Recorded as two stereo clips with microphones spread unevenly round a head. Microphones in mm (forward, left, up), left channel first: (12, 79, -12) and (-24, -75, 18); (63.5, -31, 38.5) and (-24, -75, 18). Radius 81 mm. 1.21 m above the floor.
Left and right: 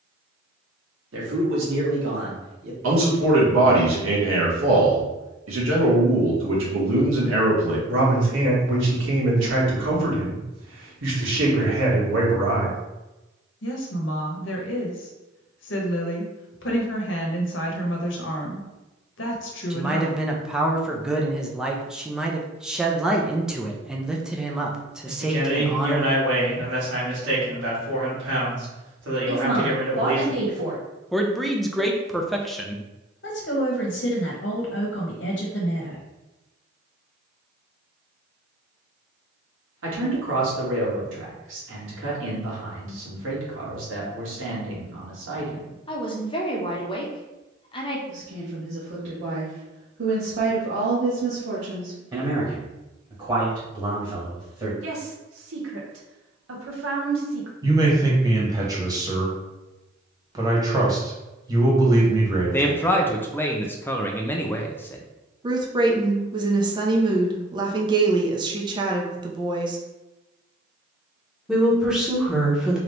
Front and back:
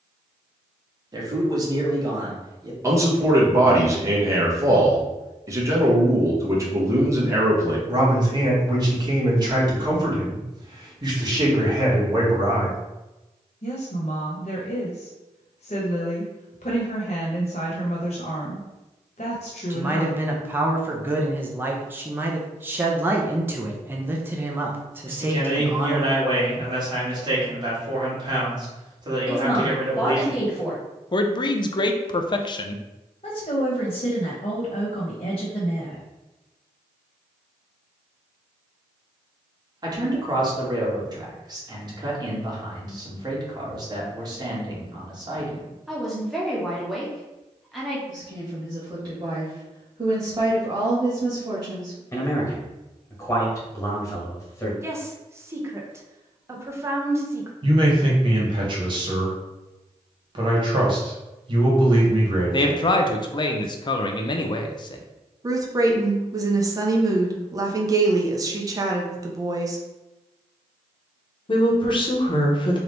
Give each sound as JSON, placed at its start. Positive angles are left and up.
{"t": 1.1, "sound": "a man speaking", "azimuth_deg": -105, "distance_m": 1.8}
{"t": 2.8, "sound": "a man speaking", "azimuth_deg": -100, "distance_m": 1.8}
{"t": 7.9, "sound": "a man speaking", "azimuth_deg": -110, "distance_m": 1.9}
{"t": 13.6, "sound": "a woman speaking", "azimuth_deg": 70, "distance_m": 1.0}
{"t": 19.7, "sound": "a man speaking", "azimuth_deg": 160, "distance_m": 0.6}
{"t": 25.0, "sound": "a man speaking", "azimuth_deg": -110, "distance_m": 2.0}
{"t": 29.3, "sound": "a woman speaking", "azimuth_deg": -75, "distance_m": 1.6}
{"t": 31.1, "sound": "a man speaking", "azimuth_deg": -15, "distance_m": 0.5}
{"t": 33.2, "sound": "a woman speaking", "azimuth_deg": 75, "distance_m": 1.1}
{"t": 39.8, "sound": "a man speaking", "azimuth_deg": -110, "distance_m": 1.9}
{"t": 45.9, "sound": "a woman speaking", "azimuth_deg": 125, "distance_m": 1.0}
{"t": 48.1, "sound": "a woman speaking", "azimuth_deg": -120, "distance_m": 1.3}
{"t": 52.1, "sound": "a man speaking", "azimuth_deg": -40, "distance_m": 1.6}
{"t": 54.8, "sound": "a woman speaking", "azimuth_deg": -95, "distance_m": 1.2}
{"t": 57.6, "sound": "a man speaking", "azimuth_deg": -175, "distance_m": 1.3}
{"t": 62.5, "sound": "a man speaking", "azimuth_deg": 30, "distance_m": 0.5}
{"t": 65.4, "sound": "a woman speaking", "azimuth_deg": -170, "distance_m": 0.8}
{"t": 71.5, "sound": "a woman speaking", "azimuth_deg": -15, "distance_m": 1.1}